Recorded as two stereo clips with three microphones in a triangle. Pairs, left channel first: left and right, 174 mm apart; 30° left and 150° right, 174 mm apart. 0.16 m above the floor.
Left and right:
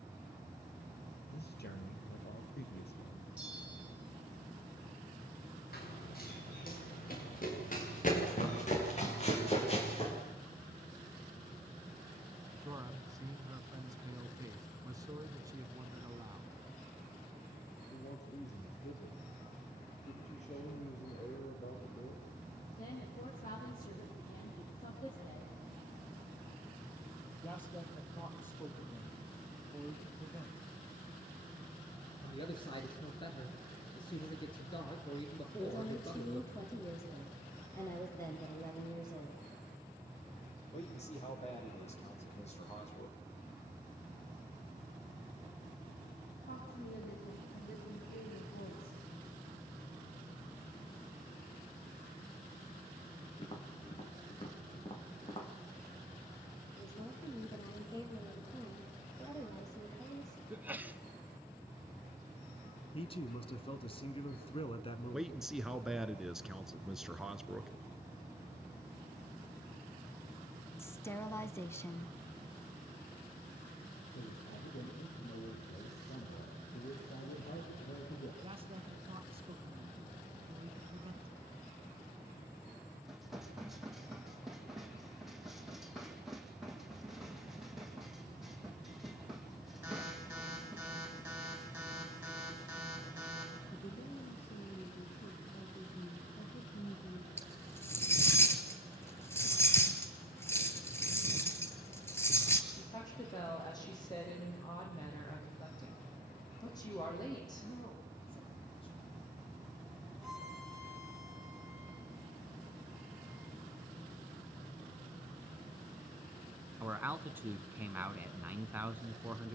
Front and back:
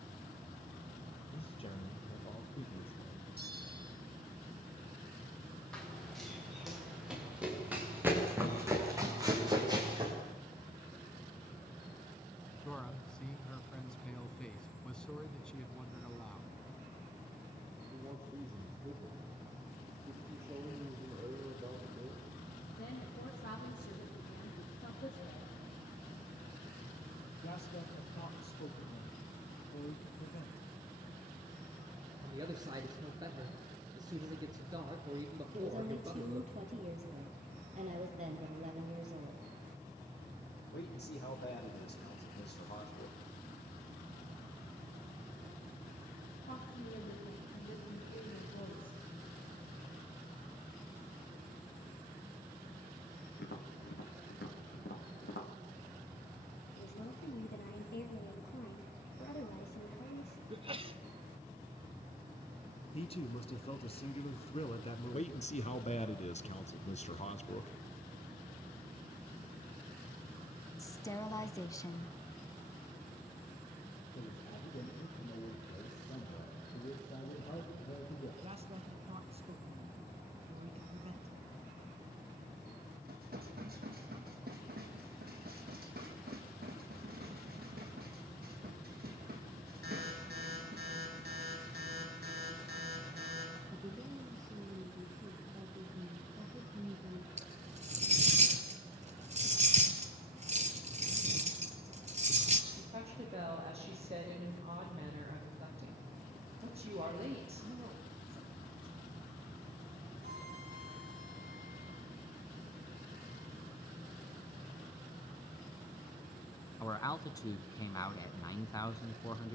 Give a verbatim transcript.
This journey, like all previous ones, Flora, seeing her friend's pale face, was sorry that she had wondered aloud. She was freezing, hopelessly. Didn't you show me anything earlier about the book? Then a poor traveling servant began to thump with head. Jasper had not spoken yet, or even prevent. On the other side, it's no better. As soon as it gets dark, or even before... It's only two and twenty years late, and I was then but eleven years old. Wait and see how bad it is, Counsel Mister Hosbrook. Talk to me a little, and let me hear your voice. Please don't tell me that I am airy and kind, for otherwise you would hardly see. He too must have felt a singular thrill at that moment. Wait and see how bad it is, Counsel Mister Hosbrook. Sterilization. There was evidently a familiar place somewhere to which I would hardly dare to go. Jasper had not spoken yet, or even prevented. The burial ceremony takes every year over England. She touched the bell as she said in an odd manner of reflecting, "But you are late." No, said the patron. Our altitude came out at nine thousand four hundred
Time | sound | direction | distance
1.3 | a man speaking | 85° left | 3 m
3.4 | a bell | 175° right | 4.5 m
5.7 | running footsteps | 115° left | 10 m
12.7 | a man speaking | 50° right | 1.1 m
17.9 | a man speaking | 135° left | 5 m
22.8 | a woman speaking | 55° left | 7 m
27.4 | a man speaking | 10° left | 4.5 m
32.2 | a man speaking | 145° left | 2.5 m
35.5 | a woman speaking | 165° left | 4.5 m
40.7 | a man speaking | 40° left | 8 m
46.5 | a woman speaking | 65° left | 9.5 m
53.4 | tapping | 30° left | 4.5 m
56.8 | a woman speaking | 20° left | 4.5 m
60.5 | a sneeze | 165° right | 1.3 m
62.9 | a man speaking | 55° left | 1.8 m
65.1 | a man speaking | 5° right | 1.6 m
70.8 | a woman speaking | 50° left | 1.0 m
74.1 | a man speaking | 75° left | 6 m
78.4 | a man speaking | 125° right | 2 m
83.0 | dishes clattering | straight behind | 5 m
89.8 | an alarm | 170° right | 9 m
93.7 | a woman speaking | 140° left | 3.5 m
97.4 | cutlery clinking | 165° left | 1.9 m
102.7 | a woman speaking | 155° left | 7.5 m
107.6 | a woman speaking | 150° left | 7 m
110.2 | a violin | straight behind | 9.5 m
116.8 | a man speaking | 20° right | 1.3 m